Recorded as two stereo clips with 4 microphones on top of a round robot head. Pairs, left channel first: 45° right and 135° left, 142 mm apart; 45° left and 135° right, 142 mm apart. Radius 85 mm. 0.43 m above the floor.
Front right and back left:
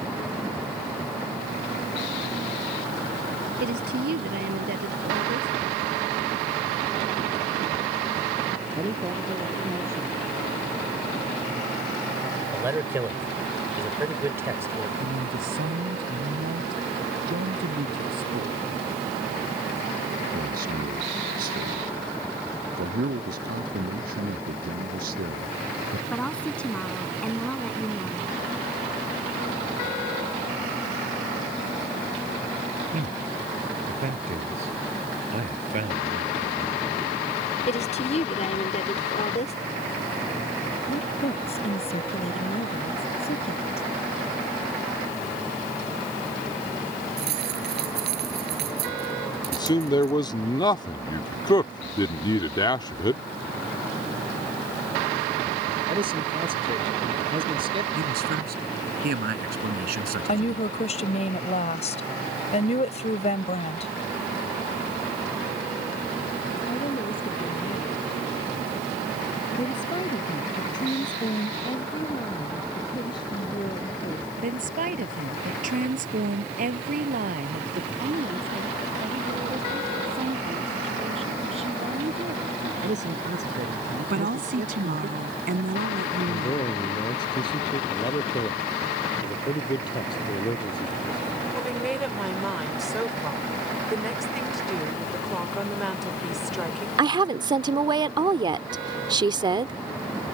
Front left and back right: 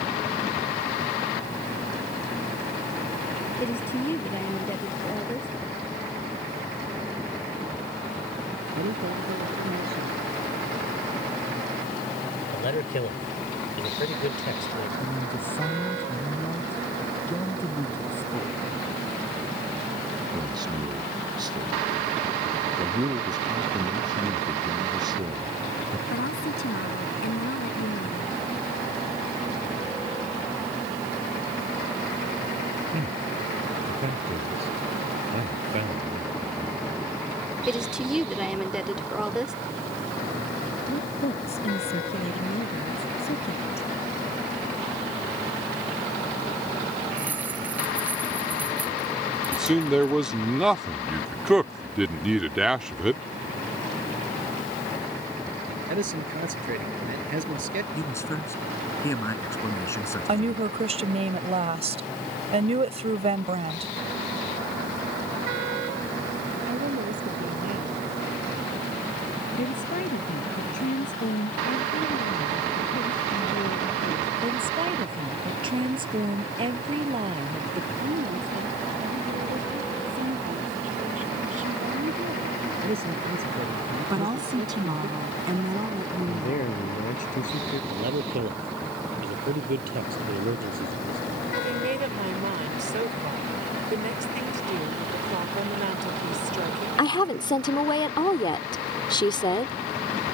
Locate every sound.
3.6 s a woman speaking: 125° left
8.8 s a woman speaking: 150° right
12.5 s a man speaking: 65° left
15.0 s a man speaking: 125° left
20.3 s a man speaking: 165° left
26.1 s a woman speaking: 35° left
32.9 s a man speaking: straight behind
37.7 s a woman speaking: 50° right
40.9 s a woman speaking: straight ahead
47.2 s keys jangling: 150° left
49.5 s a man speaking: 50° right
55.7 s a man speaking: 170° right
57.9 s a man speaking: 120° left
60.3 s a woman speaking: 90° right
66.7 s a woman speaking: 105° right
69.5 s a woman speaking: 15° left
74.4 s a woman speaking: 170° left
78.0 s a woman speaking: 175° right
82.6 s a man speaking: 175° left
84.1 s a woman speaking: 165° left
86.3 s a man speaking: 15° left
87.9 s a man speaking: 110° right
91.5 s a woman speaking: 140° right
97.0 s a woman speaking: 90° left